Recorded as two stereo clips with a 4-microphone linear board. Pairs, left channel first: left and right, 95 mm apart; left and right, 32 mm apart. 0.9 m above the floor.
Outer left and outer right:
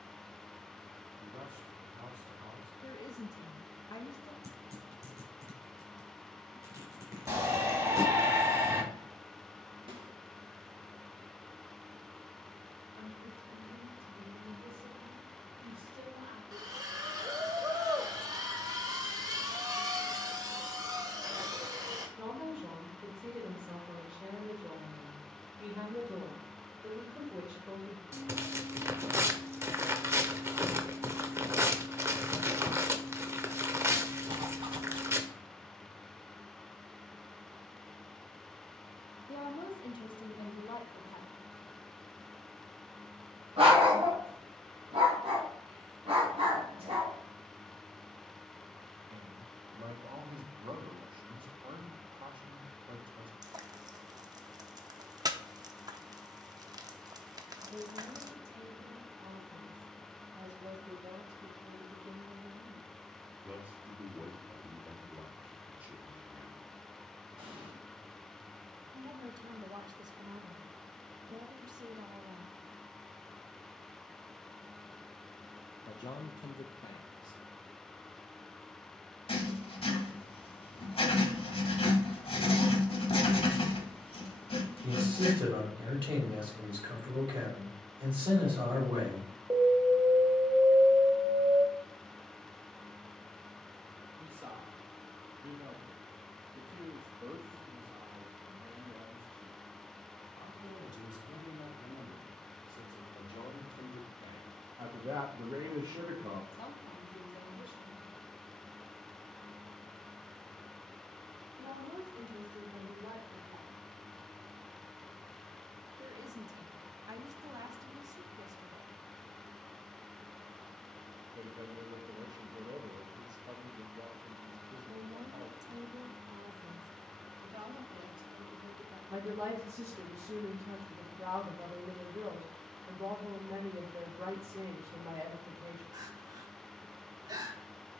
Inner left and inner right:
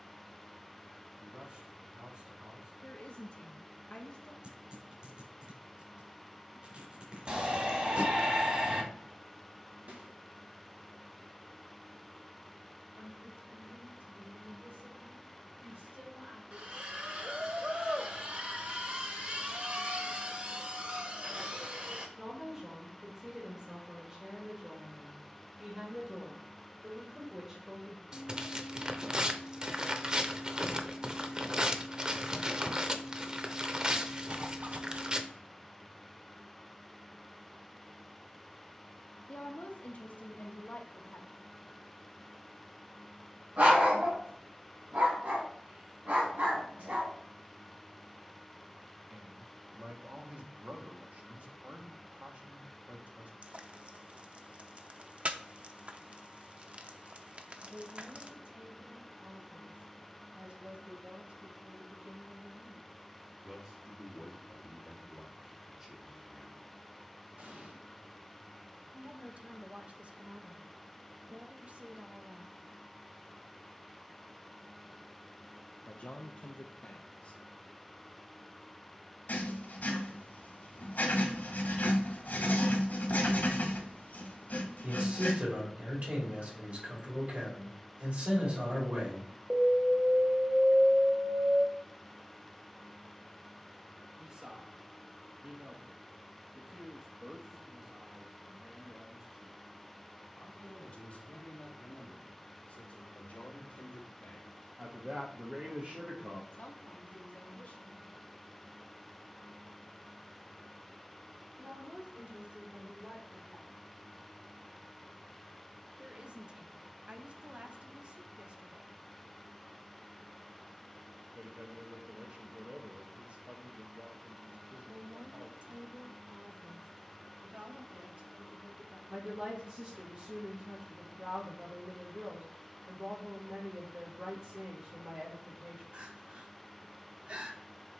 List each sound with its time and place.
1.2 s a man speaking: 40° right (ahead or behind), 2.5 m
2.8 s a woman speaking: 40° left (ahead or behind), 0.7 m
4.4 s tearing paper: 35° right (ahead or behind), 3 m
7.3 s a shout: 35° right (ahead or behind), 2.5 m
9.9 s a snare drum: 65° right (ahead or behind), 1.8 m
13.0 s a woman speaking: 80° right, 3.5 m
16.5 s a splash: 40° right (ahead or behind), 1.2 m
22.2 s a woman speaking: 20° right (ahead or behind), 1.6 m
28.1 s tearing paper: 30° right (ahead or behind), 0.7 m
34.3 s a zipper: 60° right (ahead or behind), 0.8 m
39.3 s a woman speaking: 55° left (ahead or behind), 1.0 m
43.6 s a dog barking: 80° right, 3.5 m
49.1 s a man speaking: 60° right (ahead or behind), 1.2 m
53.4 s frying: 40° right (ahead or behind), 0.6 m
57.6 s a woman speaking: 50° right (ahead or behind), 3.5 m
63.4 s a man speaking: 15° right (ahead or behind), 1.6 m
67.4 s an explosion: 60° right (ahead or behind), 3 m
68.9 s a woman speaking: 45° right (ahead or behind), 0.8 m
75.9 s a man speaking: 50° left (ahead or behind), 0.5 m
79.3 s writing: 75° left (ahead or behind), 1.6 m
84.8 s a man speaking: 60° right (ahead or behind), 3 m
89.5 s an alarm: 40° right (ahead or behind), 0.7 m
94.2 s a man speaking: 25° right (ahead or behind), 1.0 m
100.4 s a man speaking: 45° left (ahead or behind), 2 m
103.1 s a man speaking: 60° left (ahead or behind), 2 m
104.8 s a man speaking: 45° right (ahead or behind), 1.0 m
106.5 s a woman speaking: 60° left (ahead or behind), 1.9 m
111.6 s a woman speaking: 50° right (ahead or behind), 2.5 m
116.0 s a woman speaking: 40° right (ahead or behind), 0.8 m
121.3 s a man speaking: 45° right (ahead or behind), 1.0 m
124.8 s a woman speaking: 40° right (ahead or behind), 0.7 m
127.4 s a woman speaking: 55° right (ahead or behind), 1.8 m
129.1 s a woman speaking: 35° right (ahead or behind), 1.3 m
135.9 s crying: 40° right (ahead or behind), 0.9 m